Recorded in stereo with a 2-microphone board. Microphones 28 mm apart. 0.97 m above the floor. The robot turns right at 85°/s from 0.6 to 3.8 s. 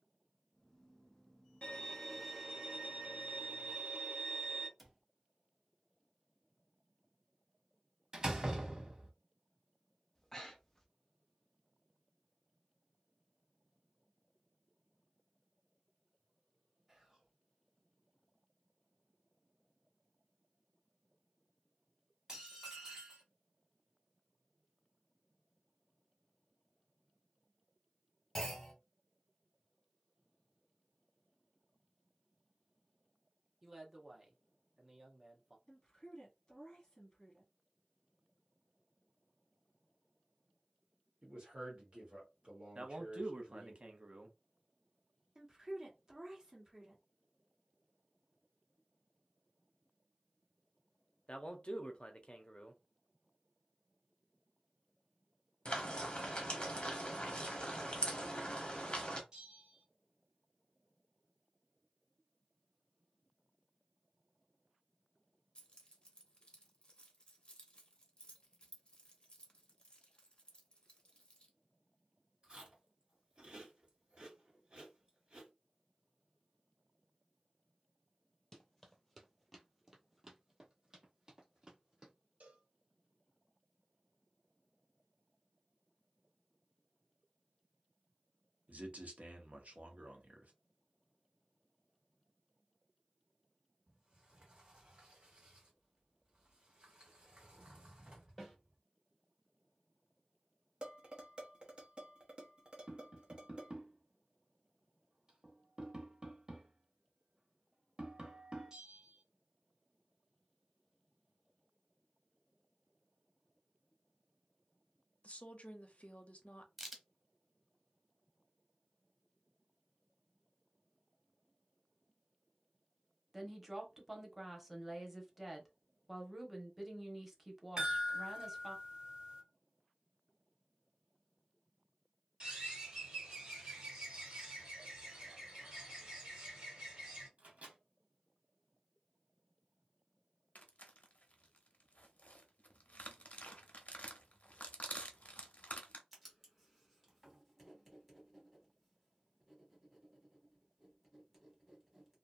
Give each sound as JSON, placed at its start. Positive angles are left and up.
{"t": 1.6, "sound": "a violin", "azimuth_deg": 130, "distance_m": 0.7}
{"t": 4.8, "sound": "a cupboard door", "side_deg": 0, "distance_m": 0.7}
{"t": 8.1, "sound": "a door slam", "side_deg": -25, "distance_m": 0.6}
{"t": 10.2, "sound": "breathing", "side_deg": 15, "distance_m": 0.6}
{"t": 16.9, "sound": "whispering", "side_deg": -15, "distance_m": 1.1}
{"t": 22.3, "sound": "dishes clattering", "side_deg": -25, "distance_m": 1.4}
{"t": 28.4, "sound": "a clunk", "side_deg": 15, "distance_m": 1.5}
{"t": 33.6, "sound": "a man speaking", "side_deg": -10, "distance_m": 0.8}
{"t": 35.7, "sound": "a woman speaking", "side_deg": 20, "distance_m": 1.3}
{"t": 41.2, "sound": "a man speaking", "side_deg": -40, "distance_m": 1.3}
{"t": 42.8, "sound": "a man speaking", "side_deg": -35, "distance_m": 0.7}
{"t": 45.4, "sound": "a woman speaking", "side_deg": -25, "distance_m": 1.4}
{"t": 51.3, "sound": "a man speaking", "side_deg": 35, "distance_m": 0.5}
{"t": 55.6, "sound": "frying", "side_deg": 35, "distance_m": 0.8}
{"t": 59.3, "sound": "a bell", "side_deg": -25, "distance_m": 1.5}
{"t": 65.5, "sound": "keys jangling", "side_deg": 35, "distance_m": 0.7}
{"t": 72.4, "sound": "chewing", "side_deg": -35, "distance_m": 1.9}
{"t": 78.5, "sound": "running footsteps", "side_deg": 15, "distance_m": 1.0}
{"t": 82.4, "sound": "a cowbell", "side_deg": -65, "distance_m": 1.2}
{"t": 88.7, "sound": "a man speaking", "side_deg": -60, "distance_m": 0.9}
{"t": 93.9, "sound": "a sliding door", "side_deg": -35, "distance_m": 1.9}
{"t": 98.4, "sound": "a snare drum", "side_deg": -5, "distance_m": 1.6}
{"t": 100.8, "sound": "dishes clattering", "side_deg": -35, "distance_m": 0.8}
{"t": 102.9, "sound": "tapping", "side_deg": -30, "distance_m": 0.8}
{"t": 108.7, "sound": "a bell", "side_deg": -30, "distance_m": 0.7}
{"t": 115.2, "sound": "a woman speaking", "side_deg": 50, "distance_m": 0.5}
{"t": 116.8, "sound": "a crack", "side_deg": 0, "distance_m": 0.7}
{"t": 123.3, "sound": "a woman speaking", "side_deg": -5, "distance_m": 0.7}
{"t": 127.8, "sound": "a chime", "side_deg": -25, "distance_m": 1.6}
{"t": 132.4, "sound": "a bird", "side_deg": -35, "distance_m": 1.6}
{"t": 137.4, "sound": "a microwave", "side_deg": -55, "distance_m": 1.0}
{"t": 140.6, "sound": "tearing paper", "side_deg": 60, "distance_m": 0.5}
{"t": 146.1, "sound": "writing", "side_deg": -5, "distance_m": 1.3}